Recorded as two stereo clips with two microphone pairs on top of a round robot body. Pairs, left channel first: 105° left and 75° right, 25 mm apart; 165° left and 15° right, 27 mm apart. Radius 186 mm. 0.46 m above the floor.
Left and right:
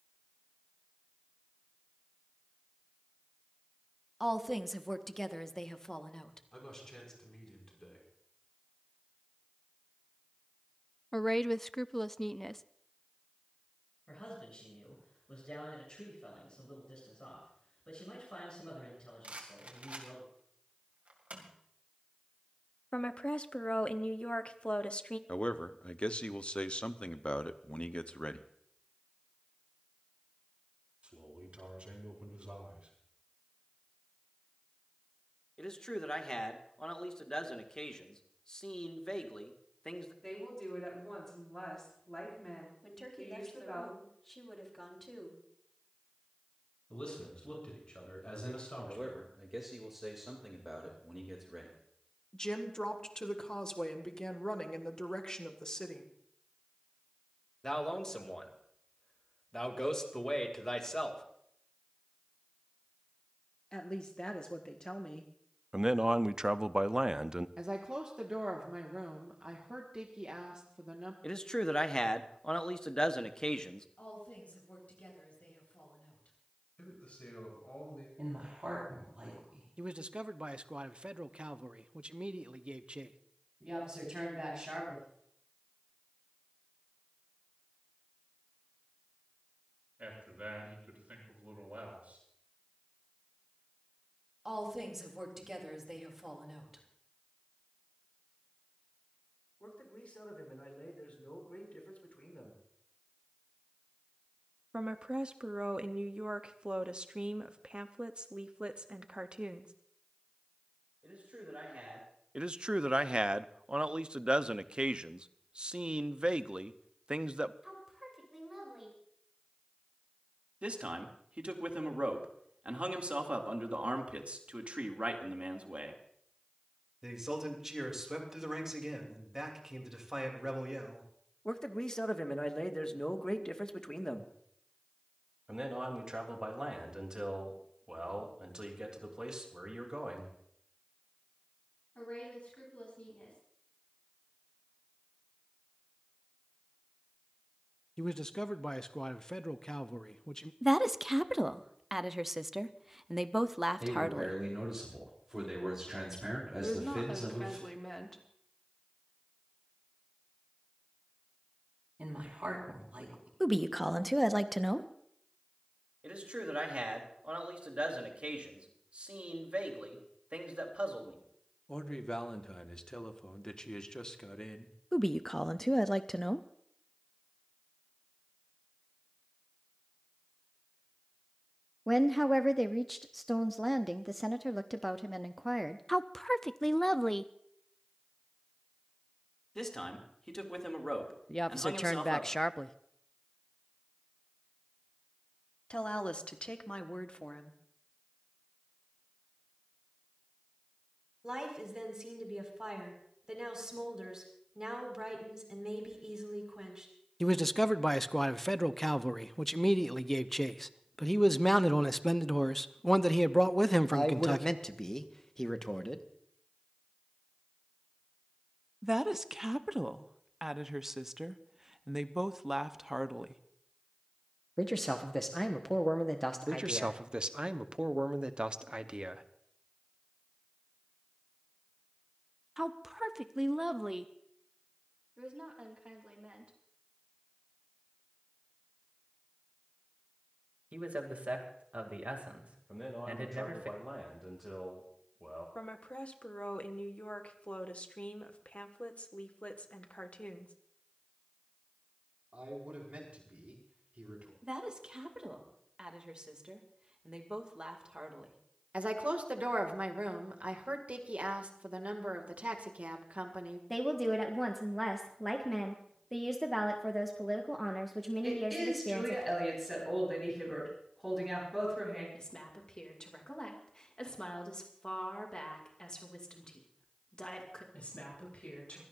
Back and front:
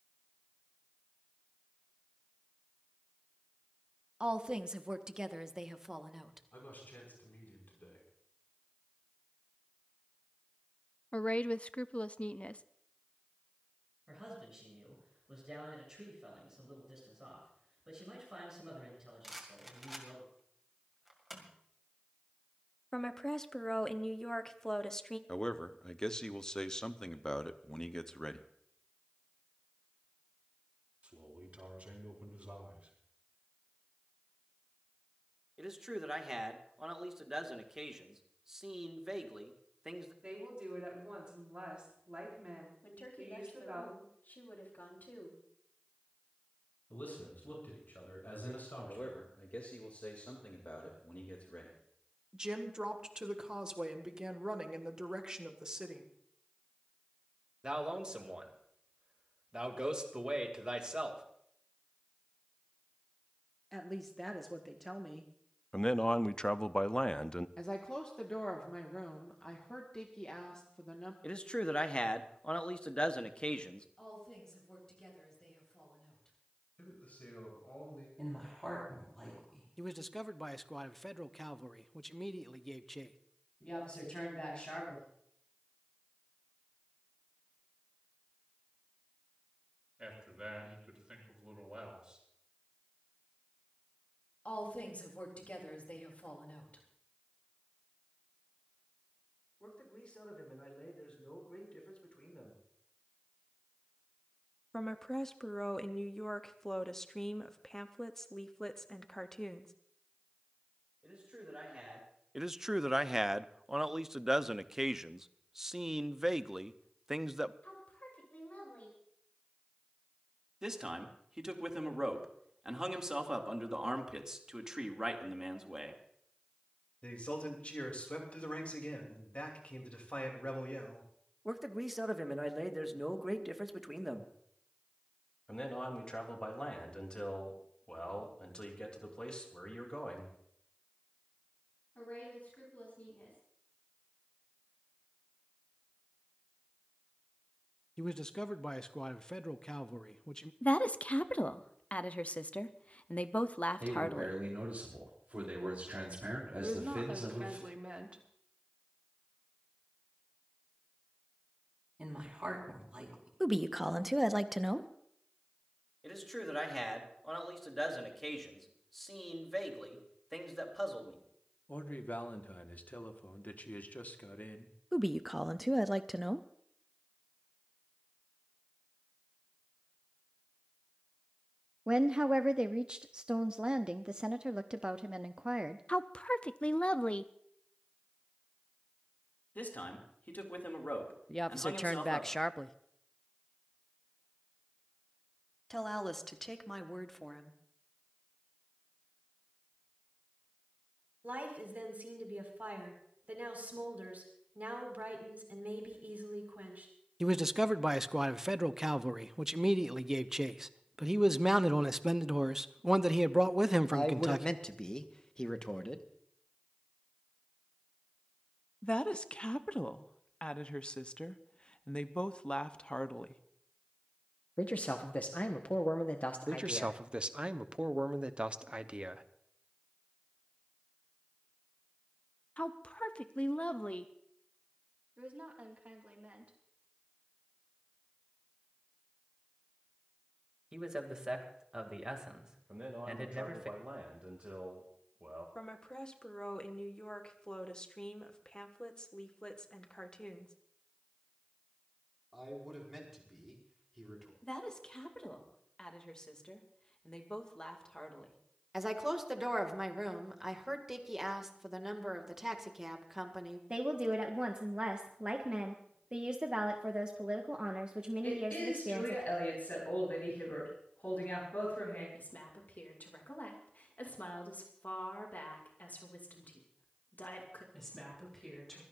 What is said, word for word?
All things have worked together as they have fallen out. I must chance to meet him today. Arrayed with scrupulous neatness. Her husband, she knew, was down at a tree felling some little distance off, but she might find some other intelligent soul who knew the old... From a press bureau in New York flowed a stream. However, I guess he will say something about it when he gets ready. Slowly, Tarzan opened his eyes. It is true that I had, on at least a dozen occasions, seen vaguely things that... They will do it at once unless, like men, when Turkey left the room, she would have gone too. The listeners looked at each other as in astonishment. However, I guess he will say something about it when he gets ready. Jim dropped to the causeway and began running in the direction of the city. Thou lonesome one, thou goest the way to thyself. At least that is what they tell me. From then on, we traveled by land, and... As I closed the door of my room, I heard Dicky ask for the number... It is true that I had, on at least a dozen occasions... All things have worked together as they have fallen out. Look at the sale of all the... In my heart, more likely. He was discovered by a squad of federal cavalry, which immediately gave chase. The officer turned back sharply. After that, he could think of little else. All things have worked together as they have fallen out. Work the grease out of him, and I lay there's no great difference between them. From a press bureau in New York flowed a stream of pamphlets, leaflets, and cartoons. It is true that I had... It is true that I had, on at least a dozen occasions, seen vaguely things that... How perfectly lovely. This time, he took with him a rope and hung himself up under the armpits to a tree right in the man's way. The exultant cheer swept through the ranks again, and back came the defiant rebel yell. Work the grease out of him, and I lay there's no great difference between them. From then on, we traveled by land until, well, until you get to the place where you're going. Arrayed with scrupulous neatness. He was discovered by a squad of federal cavalry, which... That is capital, added her sister, and they both laughed they heartily. They were barely noticeable, for they were as transparent as the fins of a... meant. In my heart, more likely. Who be you calling to, I'd like to know? It is true that I had, on at least a dozen occasions, seen vaguely things that puzzled me. Audrey Valentine has telephoned that she has just got in. Who be you calling to, I'd like to know? When, however, they reached Stone's Landing, the senator looked about him and inquired, How perfectly lovely! This time, he took with him a rope. The officer turned back up. sharply. Tell Alice to take my word for him. Life is then seen to be a fire that now smolders, now brightens, and may be easily quenched. He was discovered by a squad of federal cavalry, which immediately gave chase. But he was mounted on a splendid horse, one that he had brought with him from I Kentucky. I would have meant to be, he retorted. That is capital, added her sister, and they both laughed heartily. Rid yourself of this, I am a poor worm in the dust Rid idea. Rid yourself of this, I am a poor worm in the dust idea. How perfectly lovely! It was not unkindly meant. He was of the sect of the Essens, From then on, and had never by land until, well... From a press bureau in New York flowed a stream of pamphlets, leaflets, and cartoons. I would have meant to be, he retorted. That is capital, added her sister, and they both laughed heartily. As I closed the door of my room, I heard Dicky ask for the number of the taxicab company. They will do it at once unless, like men, they use the ballot for those political honors which many it years of experience... It is Julia Elliott, said old Lady Hibbert, holding out both her hands. Miss Mapp appeared to recollect and smiled as far back as her wisdom teeth. Diet cook Miss Mapp appeared to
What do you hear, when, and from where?
4.2 s a woman speaking: 5° left, 1.5 m; by 6.4 s 55° left, 1.7 m
6.5 s a man speaking: 170° left, 6 m
11.1 s a woman speaking: 160° left, 0.7 m
14.1 s a man speaking: 55° left, 8.5 m
19.2 s a rattle: 100° right, 2.5 m
22.9 s a woman speaking: 90° left, 1.1 m
25.3 s a man speaking: 95° left, 1.1 m
31.0 s a man speaking: 45° right, 4.5 m
35.6 s a man speaking: 50° left, 2.0 m
40.2 s a woman speaking: 35° left, 4.5 m
42.8 s a woman speaking: straight behind, 4 m
46.9 s a man speaking: 145° left, 8 m
48.9 s a man speaking: 160° right, 2.5 m
52.3 s a woman speaking: 45° left, 2 m
57.6 s a man speaking: 40° left, 2.5 m
63.7 s a woman speaking: 70° left, 1.6 m
65.7 s a man speaking: 135° right, 0.8 m
67.6 s a woman speaking: 130° right, 1.7 m
71.2 s a man speaking: 120° left, 1.2 m
74.0 s a woman speaking: 90° left, 9 m
76.8 s a man speaking: 125° left, 7.5 m
78.2 s a woman speaking: 110° right, 4 m
79.8 s a man speaking: 105° right, 1.0 m
83.6 s a woman speaking: 140° right, 9 m
90.0 s a man speaking: 75° right, 7.5 m
94.5 s a woman speaking: 155° right, 3.5 m
99.6 s a man speaking: 110° left, 5.5 m
104.7 s a woman speaking: 115° right, 1.0 m
111.0 s a man speaking: 75° right, 5.5 m
112.3 s a man speaking: 65° right, 0.9 m
117.6 s a woman speaking: 155° right, 6.5 m
120.6 s a man speaking: 75° right, 2.5 m
127.0 s a man speaking: 150° right, 3 m
131.4 s a man speaking: 60° left, 1.7 m
135.5 s a man speaking: 135° right, 3 m
141.9 s a woman speaking: 130° left, 10 m
148.0 s a man speaking: 100° left, 0.9 m
150.6 s a woman speaking: 160° right, 1.0 m
153.8 s a man speaking: 5° right, 3.5 m
156.6 s a woman speaking: 30° left, 3 m
162.0 s a woman speaking: 60° right, 4.5 m
163.4 s a woman speaking: 25° left, 1.2 m
166.0 s a man speaking: 105° right, 3 m
171.7 s a man speaking: 150° left, 1.6 m
174.9 s a woman speaking: 50° left, 0.8 m
181.9 s a woman speaking: 15° left, 0.9 m
185.9 s a woman speaking: 150° left, 0.7 m
189.6 s a man speaking: 170° left, 2.5 m
191.3 s a woman speaking: 80° left, 0.8 m
195.7 s a woman speaking: 80° left, 1.6 m
201.2 s a woman speaking: 15° right, 5 m
207.2 s a man speaking: 35° left, 1.0 m
213.9 s a man speaking: 115° left, 1.3 m
218.8 s a woman speaking: 150° right, 1.0 m
224.6 s a man speaking: 170° left, 1.3 m
226.5 s a man speaking: 40° right, 1.1 m
232.6 s a woman speaking: 150° right, 1.0 m
235.2 s a woman speaking: 40° right, 3.5 m
240.7 s a man speaking: 75° right, 2.5 m
242.7 s a man speaking: 15° left, 2.5 m
245.6 s a woman speaking: 100° left, 1.8 m
252.3 s a man speaking: 100° right, 5 m
254.4 s a woman speaking: 130° right, 2.5 m
258.7 s a woman speaking: 90° right, 2 m
263.7 s a woman speaking: 15° left, 1.6 m
268.2 s a woman speaking: 165° right, 10 m
272.1 s a woman speaking: 150° left, 2.5 m
277.7 s a woman speaking: 80° left, 9 m